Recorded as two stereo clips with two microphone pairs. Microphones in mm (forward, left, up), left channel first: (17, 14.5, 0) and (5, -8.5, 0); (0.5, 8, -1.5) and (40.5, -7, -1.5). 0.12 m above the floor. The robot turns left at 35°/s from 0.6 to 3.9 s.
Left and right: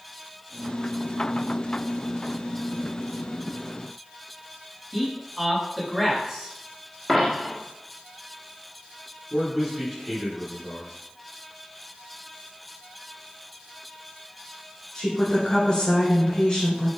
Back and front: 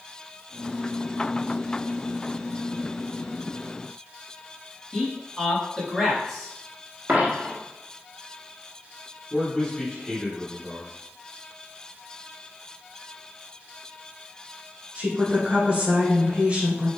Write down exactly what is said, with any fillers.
Eat off the grass. Word Wisbeach hated little dogs. She put the cup aside impatiently.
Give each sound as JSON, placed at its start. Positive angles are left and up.
{"t": 4.9, "sound": "a man speaking", "azimuth_deg": -130, "distance_m": 1.1}
{"t": 7.1, "sound": "a dropped coin", "azimuth_deg": -20, "distance_m": 0.9}
{"t": 9.3, "sound": "a man speaking", "azimuth_deg": 170, "distance_m": 1.2}
{"t": 14.9, "sound": "a woman speaking", "azimuth_deg": 20, "distance_m": 1.6}